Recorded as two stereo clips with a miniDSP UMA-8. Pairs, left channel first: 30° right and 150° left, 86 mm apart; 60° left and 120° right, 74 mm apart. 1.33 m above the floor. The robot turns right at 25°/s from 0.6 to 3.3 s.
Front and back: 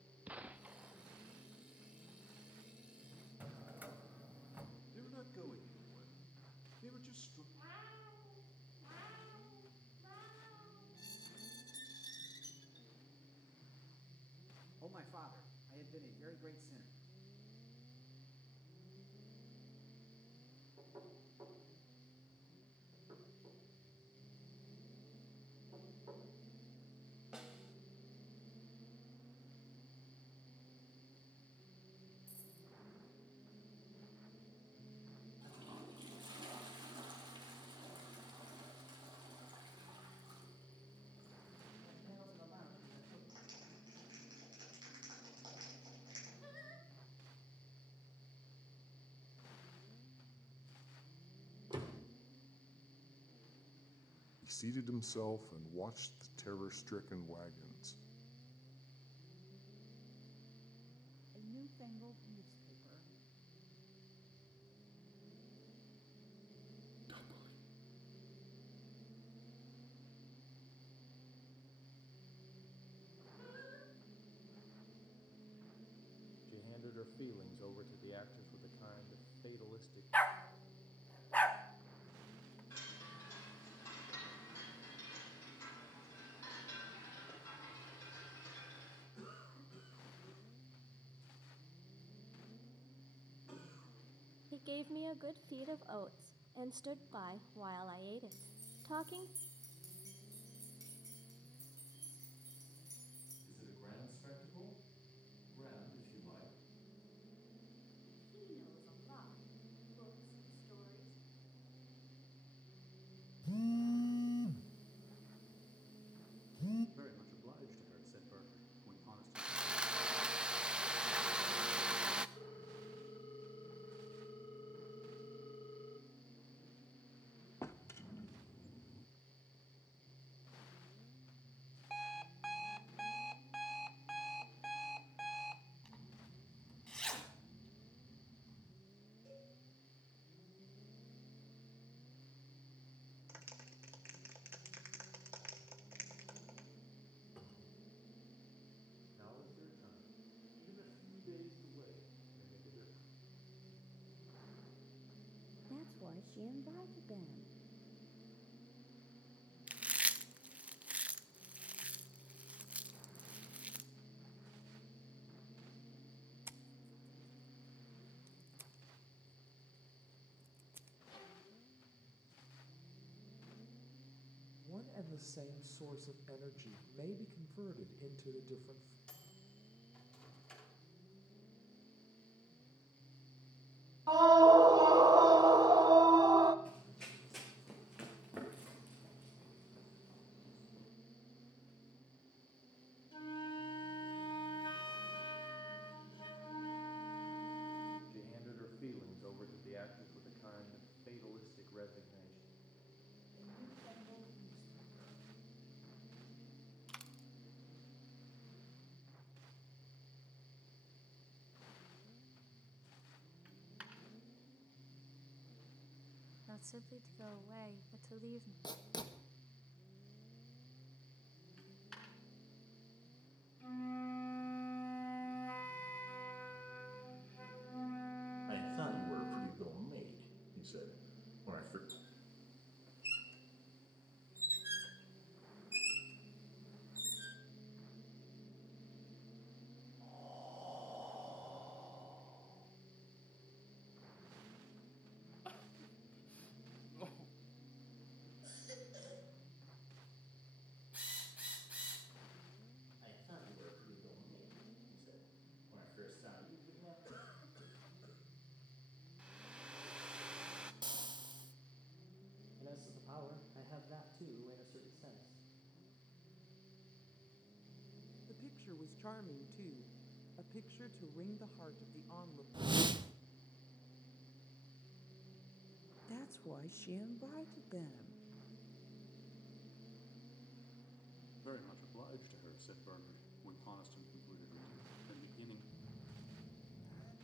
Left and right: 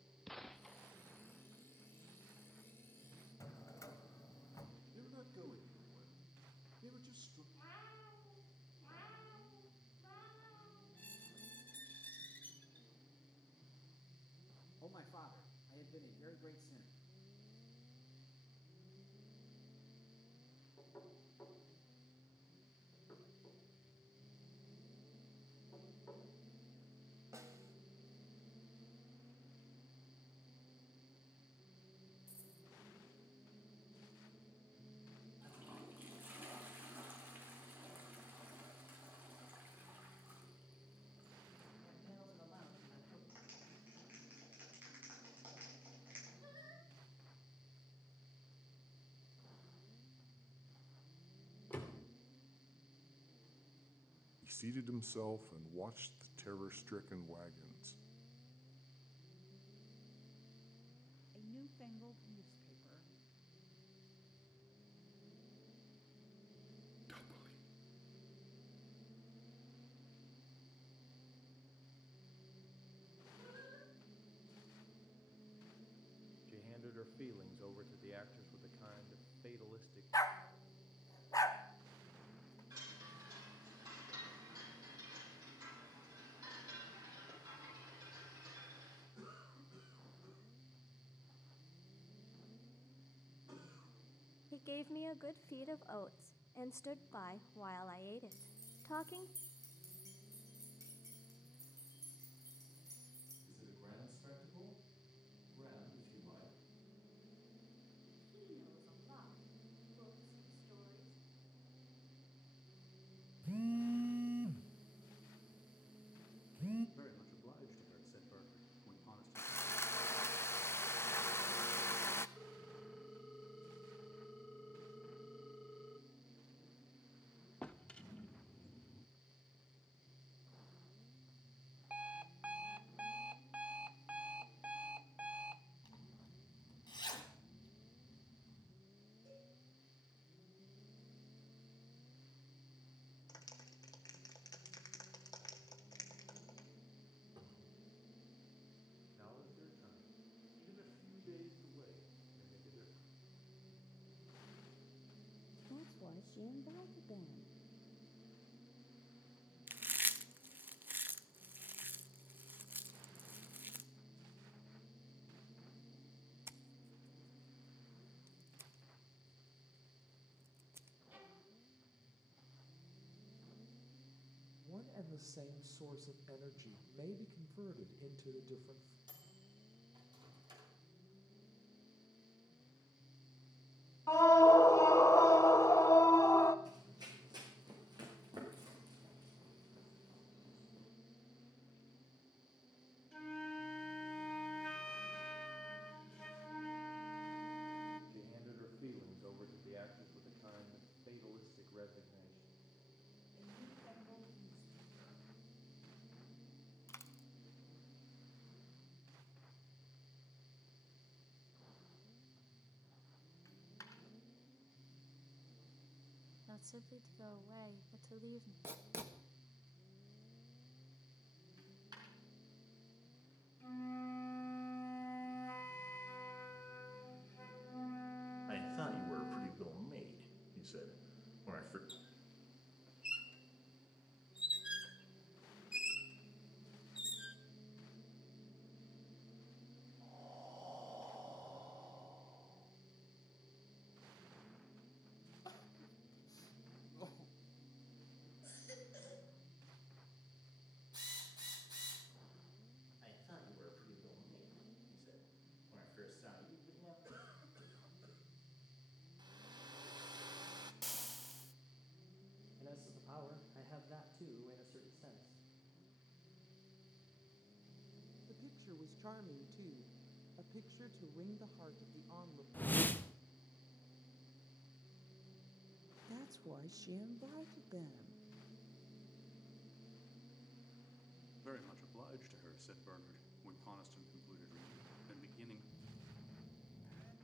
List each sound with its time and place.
0.3 s a gunshot: 145° left, 0.7 m; by 1.0 s 155° left, 0.7 m
3.4 s a drawer: 90° left, 1.5 m
4.9 s a man speaking: 110° right, 2.5 m
7.5 s a cat meowing: 120° left, 4.5 m
10.9 s a squeak: 5° right, 1.7 m
14.8 s a man speaking: 90° left, 1.7 m
20.8 s knocking: 120° left, 3.5 m
27.3 s a snare drum: 130° right, 1.5 m
32.3 s a dropped coin: 25° left, 1.4 m
35.4 s a toilet flushing: 175° left, 3.5 m
41.8 s a man speaking: 160° left, 7.5 m
43.3 s a clap: 175° left, 8 m
46.4 s singing: 125° right, 4 m
51.7 s a door slam: 130° left, 2.5 m
54.4 s a man speaking: 70° right, 0.6 m
61.3 s a woman speaking: 135° left, 0.5 m
67.1 s whispering: 150° left, 1.4 m
73.4 s singing: 100° right, 9.5 m
76.5 s a man speaking: 50° right, 0.6 m
80.1 s a dog barking: 40° left, 1.1 m
82.7 s a chime: 90° right, 10 m
89.1 s a cough: 125° right, 7.5 m
94.5 s a woman speaking: 115° left, 0.5 m
98.3 s keys jangling: 165° right, 5.5 m
103.5 s a man speaking: 105° right, 8 m
108.0 s a woman speaking: 95° right, 3.5 m
113.4 s a phone buzzing: 55° right, 0.7 m
117.0 s a man speaking: 100° left, 1.1 m
119.3 s sawing: 80° left, 0.6 m
122.4 s a ringtone: 30° right, 1.3 m
127.6 s a drawer: 5° right, 0.6 m
131.9 s an alarm clock: 125° right, 0.6 m
135.8 s a zipper: 55° left, 2.5 m
139.2 s a cowbell: 130° right, 8 m
143.3 s a clap: 90° left, 1.8 m
147.4 s a cupboard door: 120° right, 2.5 m
149.2 s a man speaking: 175° right, 2.5 m
155.7 s a woman speaking: 75° left, 0.5 m
159.7 s chewing: 150° right, 0.5 m
166.5 s scissors: 160° right, 0.5 m
171.1 s a violin: 60° right, 3.5 m
174.6 s a woman speaking: 160° right, 1.6 m
179.1 s a microwave: 110° right, 3 m
184.1 s a scream: 110° left, 0.8 m
186.7 s running footsteps: 105° right, 3.5 m; by 190.9 s 155° right, 8 m
193.1 s a flute: 20° right, 1.9 m
198.1 s a man speaking: 100° right, 2 m
203.4 s a woman speaking: 170° right, 7 m
206.9 s a dropped coin: 50° left, 0.8 m
213.4 s a dropped coin: 80° left, 1.7 m
216.5 s a woman speaking: 155° right, 0.6 m
218.6 s writing: 65° right, 1.2 m
221.6 s a dropped coin: 115° right, 3.5 m
223.6 s a flute: 25° left, 1.4 m
228.5 s a man speaking: 160° left, 2 m
231.9 s a squeak: 175° left, 1.0 m
240.0 s breathing: 150° right, 9 m
245.4 s crying: 40° left, 0.6 m
248.4 s a baby crying: 115° left, 3 m
250.9 s a drill: 135° right, 5.5 m
253.0 s a man speaking: 150° left, 8.5 m
257.0 s a cough: 75° right, 7 m
259.2 s a hair dryer: 130° right, 0.9 m
260.8 s frying: 150° left, 0.7 m
262.6 s a man speaking: straight behind, 1.9 m
268.3 s a woman speaking: 90° right, 0.5 m
272.5 s a whoosh: 125° left, 0.5 m
276.1 s a woman speaking: 90° right, 0.6 m
281.4 s a man speaking: 30° right, 1.4 m
285.7 s a phone buzzing: 10° right, 1.9 m